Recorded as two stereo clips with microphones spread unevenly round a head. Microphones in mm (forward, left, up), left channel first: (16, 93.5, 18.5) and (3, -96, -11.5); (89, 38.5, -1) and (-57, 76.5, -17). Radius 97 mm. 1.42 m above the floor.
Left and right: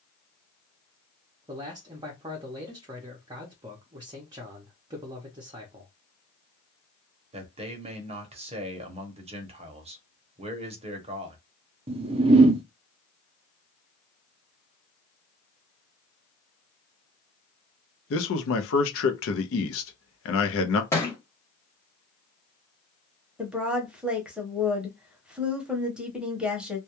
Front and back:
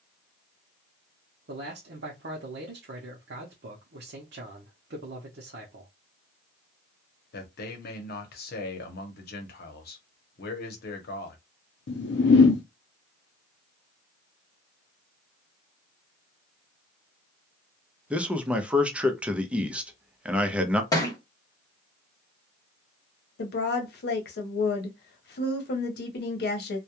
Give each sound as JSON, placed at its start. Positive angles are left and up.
{"t": 1.5, "sound": "a man speaking", "azimuth_deg": -165, "distance_m": 0.5}
{"t": 7.3, "sound": "a man speaking", "azimuth_deg": -30, "distance_m": 0.8}
{"t": 11.9, "sound": "a whoosh", "azimuth_deg": -35, "distance_m": 0.5}
{"t": 18.1, "sound": "a man speaking", "azimuth_deg": 90, "distance_m": 0.7}
{"t": 20.9, "sound": "a thud", "azimuth_deg": 25, "distance_m": 0.9}
{"t": 23.4, "sound": "a woman speaking", "azimuth_deg": -10, "distance_m": 0.8}